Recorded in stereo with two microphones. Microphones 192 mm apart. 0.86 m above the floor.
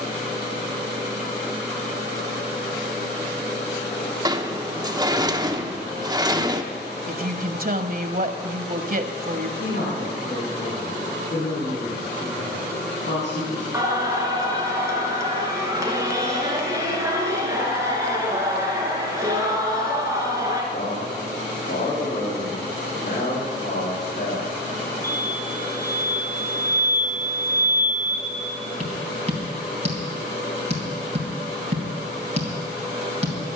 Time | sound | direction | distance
4.2 | a sliding door | 20° right (ahead or behind) | 0.8 m
7.1 | a woman speaking | 50° right (ahead or behind) | 1.0 m
9.6 | a woman speaking | 70° left (ahead or behind) | 7 m
13.7 | singing | 15° right (ahead or behind) | 2.5 m
20.7 | a man speaking | 70° left (ahead or behind) | 6 m
25.0 | an explosion | 50° left (ahead or behind) | 3.5 m
28.8 | tapping | 35° right (ahead or behind) | 3.5 m